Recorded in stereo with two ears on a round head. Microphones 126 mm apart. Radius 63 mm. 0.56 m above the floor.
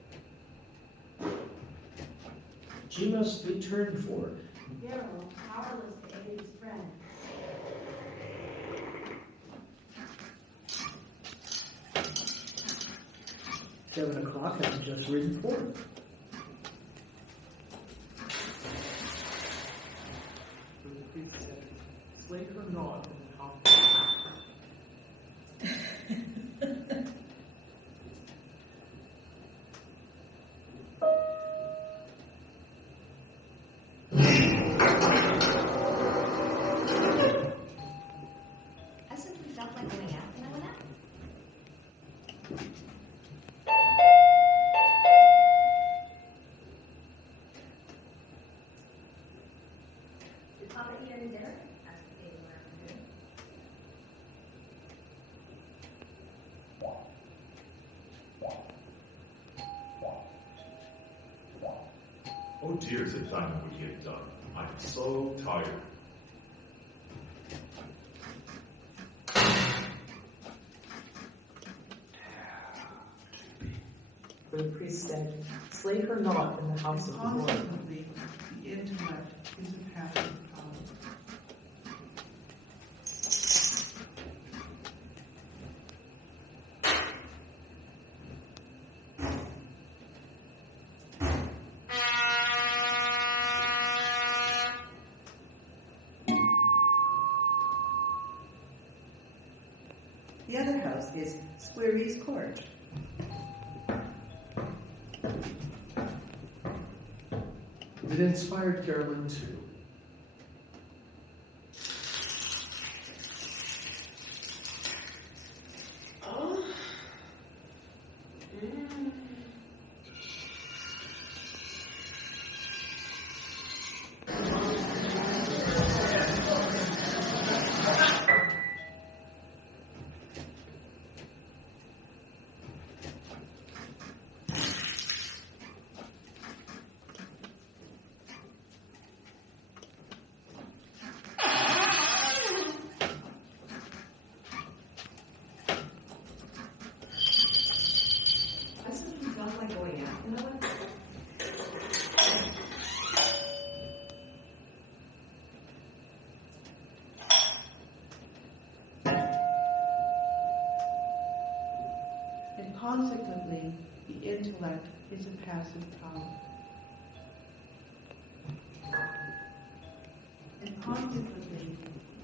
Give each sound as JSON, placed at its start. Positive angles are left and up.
{"t": 1.2, "sound": "a whoosh", "side_deg": -15, "distance_m": 0.5}
{"t": 2.9, "sound": "a man speaking", "side_deg": 60, "distance_m": 1.7}
{"t": 4.8, "sound": "a woman speaking", "side_deg": -20, "distance_m": 1.9}
{"t": 7.0, "sound": "a zipper", "side_deg": 25, "distance_m": 1.6}
{"t": 10.7, "sound": "tapping", "side_deg": -50, "distance_m": 1.2}
{"t": 13.9, "sound": "a man speaking", "side_deg": -15, "distance_m": 0.7}
{"t": 18.3, "sound": "a splash", "side_deg": 75, "distance_m": 1.2}
{"t": 20.8, "sound": "a woman speaking", "side_deg": -15, "distance_m": 0.7}
{"t": 23.6, "sound": "hammering", "side_deg": 45, "distance_m": 1.2}
{"t": 25.6, "sound": "a giggle", "side_deg": -55, "distance_m": 0.6}
{"t": 31.0, "sound": "a piano", "side_deg": 30, "distance_m": 0.8}
{"t": 34.1, "sound": "a sliding door", "side_deg": 45, "distance_m": 2.0}
{"t": 39.1, "sound": "a woman speaking", "side_deg": 0, "distance_m": 0.9}
{"t": 43.7, "sound": "a chime", "side_deg": 55, "distance_m": 2.0}
{"t": 50.6, "sound": "a woman speaking", "side_deg": 25, "distance_m": 1.3}
{"t": 56.8, "sound": "dripping", "side_deg": 60, "distance_m": 0.6}
{"t": 62.6, "sound": "a man speaking", "side_deg": 65, "distance_m": 2.0}
{"t": 69.3, "sound": "a door slam", "side_deg": 0, "distance_m": 1.3}
{"t": 72.1, "sound": "whispering", "side_deg": -10, "distance_m": 1.1}
{"t": 74.5, "sound": "a woman speaking", "side_deg": 25, "distance_m": 1.8}
{"t": 76.9, "sound": "a woman speaking", "side_deg": 0, "distance_m": 1.5}
{"t": 83.1, "sound": "a dropped coin", "side_deg": -30, "distance_m": 0.6}
{"t": 86.8, "sound": "a clap", "side_deg": 45, "distance_m": 1.6}
{"t": 89.2, "sound": "knocking", "side_deg": -25, "distance_m": 1.7}
{"t": 91.9, "sound": "a trumpet", "side_deg": 75, "distance_m": 1.0}
{"t": 96.3, "sound": "a guitar", "side_deg": 50, "distance_m": 0.8}
{"t": 100.5, "sound": "a woman speaking", "side_deg": -25, "distance_m": 0.6}
{"t": 102.9, "sound": "footsteps", "side_deg": 30, "distance_m": 0.6}
{"t": 108.0, "sound": "a man speaking", "side_deg": -25, "distance_m": 0.9}
{"t": 111.7, "sound": "chopping", "side_deg": 30, "distance_m": 0.7}
{"t": 116.2, "sound": "laughter", "side_deg": 35, "distance_m": 1.0}
{"t": 120.0, "sound": "cutlery clinking", "side_deg": 55, "distance_m": 2.0}
{"t": 124.3, "sound": "frying", "side_deg": 65, "distance_m": 1.3}
{"t": 128.3, "sound": "a piano", "side_deg": -50, "distance_m": 1.3}
{"t": 134.5, "sound": "crumpling", "side_deg": 25, "distance_m": 0.8}
{"t": 141.4, "sound": "a cupboard door", "side_deg": -10, "distance_m": 0.7}
{"t": 147.0, "sound": "a rattle", "side_deg": 35, "distance_m": 1.5}
{"t": 148.8, "sound": "a woman speaking", "side_deg": 60, "distance_m": 1.9}
{"t": 150.6, "sound": "a squeak", "side_deg": 55, "distance_m": 1.2}
{"t": 152.2, "sound": "a doorbell", "side_deg": 20, "distance_m": 1.1}
{"t": 159.1, "sound": "a guitar", "side_deg": 60, "distance_m": 1.1}
{"t": 162.6, "sound": "a woman speaking", "side_deg": 35, "distance_m": 0.7}
{"t": 168.9, "sound": "a piano", "side_deg": -65, "distance_m": 0.9}
{"t": 170.6, "sound": "a woman speaking", "side_deg": 20, "distance_m": 1.5}